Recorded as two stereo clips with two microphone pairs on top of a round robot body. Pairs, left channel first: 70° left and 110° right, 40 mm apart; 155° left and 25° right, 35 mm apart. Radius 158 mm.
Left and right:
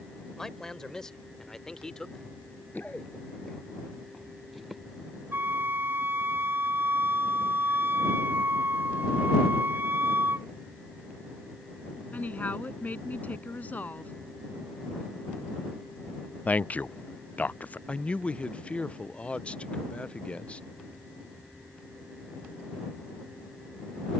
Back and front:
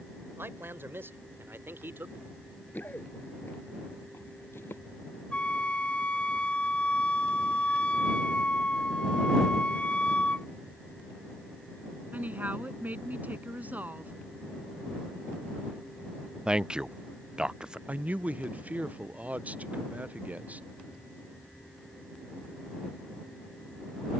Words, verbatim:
My plans are missing, and I think he took them. Anyhow, it made me take a resolve. Thank you, Doctor F- I knew we had fearful odds to combat against.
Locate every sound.
0.4 s a man speaking: 10° right; by 2.3 s 5° right
2.7 s running footsteps: 110° left; by 4.8 s 155° left
5.3 s a flute: 145° right
12.1 s a woman speaking: 20° left
16.4 s a man speaking: 35° left
17.9 s a man speaking: 10° left